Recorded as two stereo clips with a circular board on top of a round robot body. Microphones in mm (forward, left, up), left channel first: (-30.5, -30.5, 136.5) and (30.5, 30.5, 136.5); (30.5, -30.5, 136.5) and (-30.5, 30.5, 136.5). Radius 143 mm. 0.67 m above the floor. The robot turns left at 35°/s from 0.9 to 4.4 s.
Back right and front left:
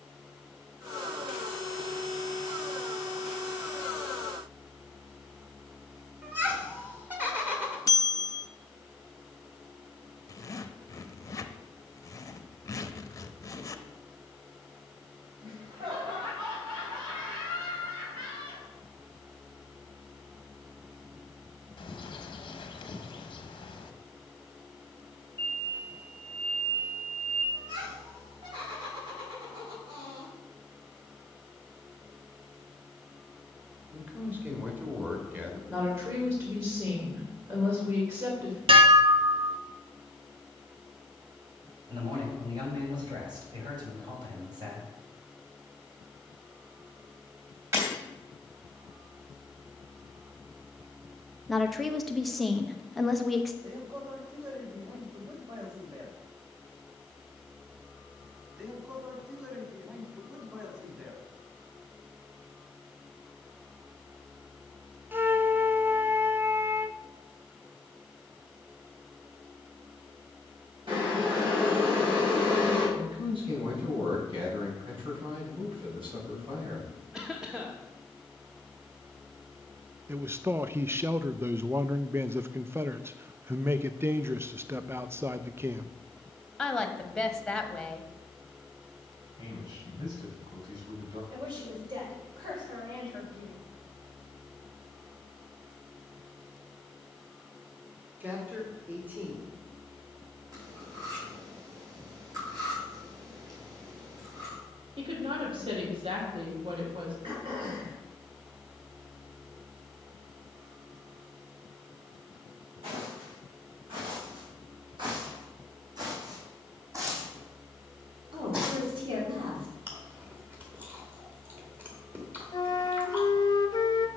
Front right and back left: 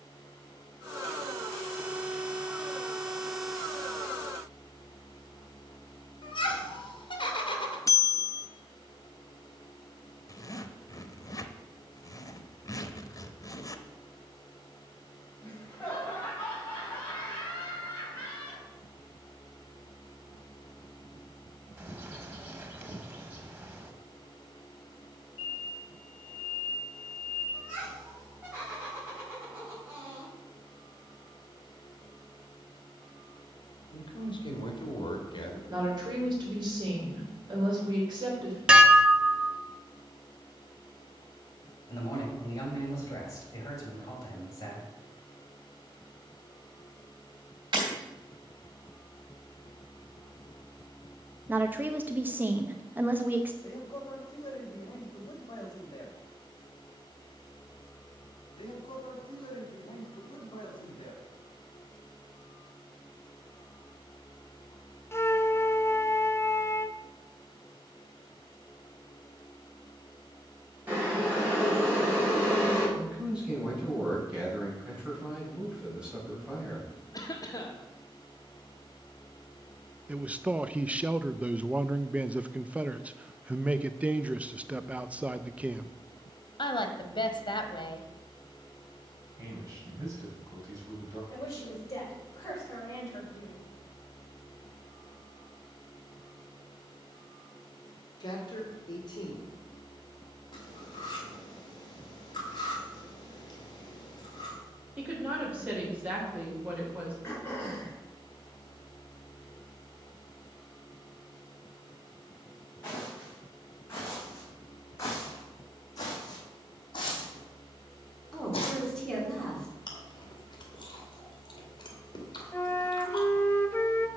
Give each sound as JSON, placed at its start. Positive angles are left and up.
{"t": 6.2, "sound": "laughter", "azimuth_deg": -25, "distance_m": 2.0}
{"t": 7.9, "sound": "a bell", "azimuth_deg": -95, "distance_m": 0.6}
{"t": 10.3, "sound": "a zipper", "azimuth_deg": -85, "distance_m": 0.9}
{"t": 15.4, "sound": "laughter", "azimuth_deg": 25, "distance_m": 4.0}
{"t": 21.8, "sound": "a bird", "azimuth_deg": -160, "distance_m": 1.2}
{"t": 25.4, "sound": "an explosion", "azimuth_deg": 5, "distance_m": 4.5}
{"t": 27.5, "sound": "laughter", "azimuth_deg": 60, "distance_m": 4.0}
{"t": 33.9, "sound": "a man speaking", "azimuth_deg": -25, "distance_m": 2.0}
{"t": 35.7, "sound": "a woman speaking", "azimuth_deg": 95, "distance_m": 3.0}
{"t": 38.7, "sound": "dishes clattering", "azimuth_deg": 55, "distance_m": 0.7}
{"t": 41.9, "sound": "a man speaking", "azimuth_deg": 10, "distance_m": 3.5}
{"t": 47.7, "sound": "breaking glass", "azimuth_deg": 105, "distance_m": 2.5}
{"t": 51.5, "sound": "a woman speaking", "azimuth_deg": 135, "distance_m": 1.0}
{"t": 53.6, "sound": "a man speaking", "azimuth_deg": 5, "distance_m": 3.0}
{"t": 58.6, "sound": "a man speaking", "azimuth_deg": -25, "distance_m": 3.5}
{"t": 65.1, "sound": "a flute", "azimuth_deg": -5, "distance_m": 0.6}
{"t": 70.9, "sound": "boiling", "azimuth_deg": 65, "distance_m": 5.0}
{"t": 73.0, "sound": "a man speaking", "azimuth_deg": 55, "distance_m": 4.5}
{"t": 77.1, "sound": "a cough", "azimuth_deg": -30, "distance_m": 1.2}
{"t": 80.1, "sound": "a man speaking", "azimuth_deg": 75, "distance_m": 0.5}
{"t": 86.6, "sound": "a woman speaking", "azimuth_deg": -50, "distance_m": 1.4}
{"t": 89.4, "sound": "a man speaking", "azimuth_deg": 85, "distance_m": 5.5}
{"t": 91.3, "sound": "a woman speaking", "azimuth_deg": 10, "distance_m": 4.0}
{"t": 98.2, "sound": "a man speaking", "azimuth_deg": -20, "distance_m": 1.9}
{"t": 100.5, "sound": "cutlery clinking", "azimuth_deg": -5, "distance_m": 3.0}
{"t": 105.0, "sound": "a woman speaking", "azimuth_deg": 60, "distance_m": 3.5}
{"t": 107.2, "sound": "throat clearing", "azimuth_deg": 20, "distance_m": 5.0}
{"t": 112.8, "sound": "footsteps", "azimuth_deg": 25, "distance_m": 3.5}
{"t": 118.3, "sound": "a woman speaking", "azimuth_deg": 35, "distance_m": 3.0}
{"t": 119.9, "sound": "chewing", "azimuth_deg": -20, "distance_m": 2.5}
{"t": 122.5, "sound": "a flute", "azimuth_deg": -110, "distance_m": 0.9}